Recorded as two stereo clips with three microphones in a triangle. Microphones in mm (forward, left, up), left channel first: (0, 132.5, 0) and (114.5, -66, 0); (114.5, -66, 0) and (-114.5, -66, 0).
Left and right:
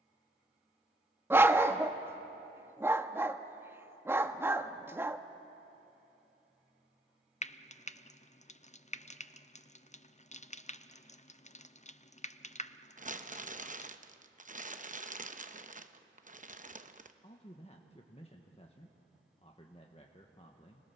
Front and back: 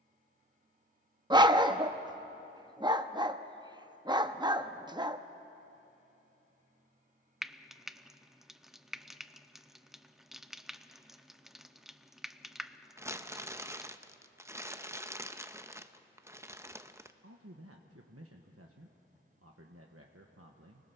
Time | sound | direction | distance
1.3 | a dog barking | 130° right | 0.7 m
7.4 | frying | 95° left | 0.6 m
13.0 | crumpling | 105° right | 0.7 m
17.2 | a man speaking | straight behind | 1.2 m